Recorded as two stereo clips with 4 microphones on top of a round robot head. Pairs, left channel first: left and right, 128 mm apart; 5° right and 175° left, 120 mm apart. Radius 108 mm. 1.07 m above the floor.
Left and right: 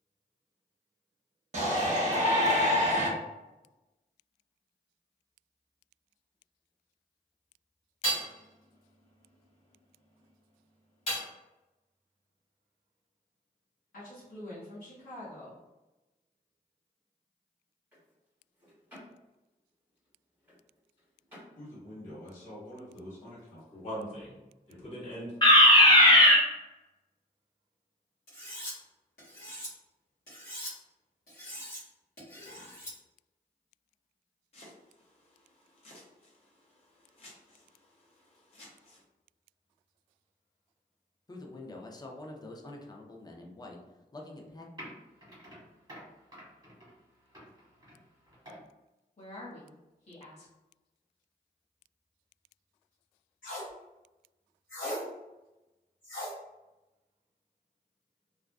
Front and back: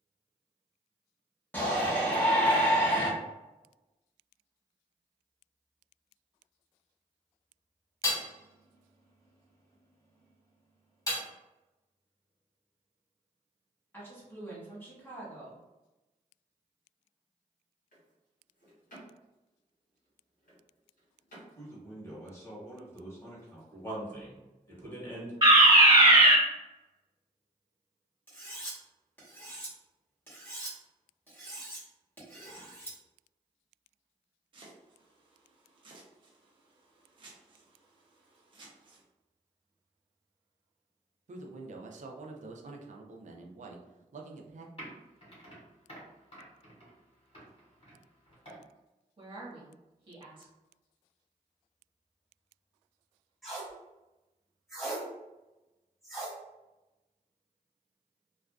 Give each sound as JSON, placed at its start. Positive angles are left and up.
{"t": 1.5, "sound": "a shout", "azimuth_deg": -80, "distance_m": 0.8}
{"t": 8.0, "sound": "hammering", "azimuth_deg": 55, "distance_m": 1.6}
{"t": 13.9, "sound": "a woman speaking", "azimuth_deg": 70, "distance_m": 1.4}
{"t": 17.9, "sound": "a drawer", "azimuth_deg": -10, "distance_m": 1.2}
{"t": 21.6, "sound": "a man speaking", "azimuth_deg": 60, "distance_m": 1.4}
{"t": 23.7, "sound": "a man speaking", "azimuth_deg": 60, "distance_m": 1.6}
{"t": 25.4, "sound": "a fire alarm", "azimuth_deg": 125, "distance_m": 1.6}
{"t": 28.3, "sound": "cutlery clinking", "azimuth_deg": 65, "distance_m": 1.4}
{"t": 34.5, "sound": "chopping", "azimuth_deg": 130, "distance_m": 0.6}
{"t": 41.3, "sound": "a man speaking", "azimuth_deg": 155, "distance_m": 0.5}
{"t": 44.8, "sound": "typing on a keyboard", "azimuth_deg": -35, "distance_m": 1.3}
{"t": 49.2, "sound": "a woman speaking", "azimuth_deg": 125, "distance_m": 1.3}
{"t": 53.4, "sound": "tape being pulled", "azimuth_deg": 80, "distance_m": 1.4}